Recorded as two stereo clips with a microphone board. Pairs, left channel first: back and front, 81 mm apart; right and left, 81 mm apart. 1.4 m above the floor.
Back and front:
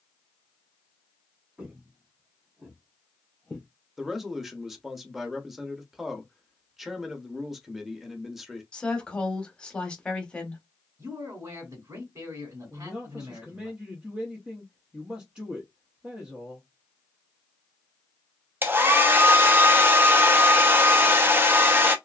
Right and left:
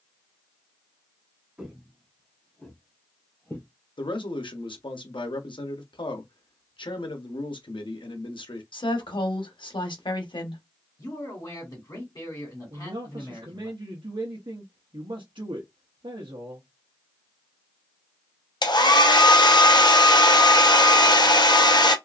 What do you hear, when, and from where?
1.6 s footsteps: 35° left, 1.4 m; by 3.7 s 105° right, 1.6 m
4.0 s a man speaking: 85° right, 0.8 m
8.7 s a woman speaking: 100° right, 0.9 m
11.0 s a man speaking: 40° right, 1.5 m
12.7 s a man speaking: 75° left, 0.7 m
18.6 s a hair dryer: 65° right, 0.5 m